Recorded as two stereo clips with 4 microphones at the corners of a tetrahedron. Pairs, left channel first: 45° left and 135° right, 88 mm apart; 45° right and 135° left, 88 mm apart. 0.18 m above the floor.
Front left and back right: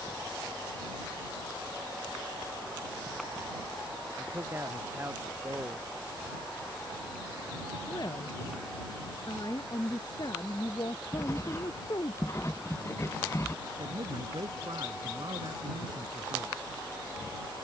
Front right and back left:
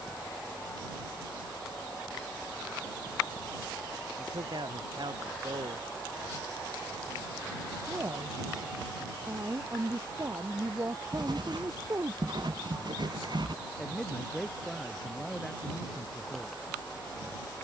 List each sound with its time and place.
4.2 s a man speaking: 165° left
7.9 s a woman speaking: 80° left
11.1 s writing: 105° left
13.8 s a man speaking: 135° right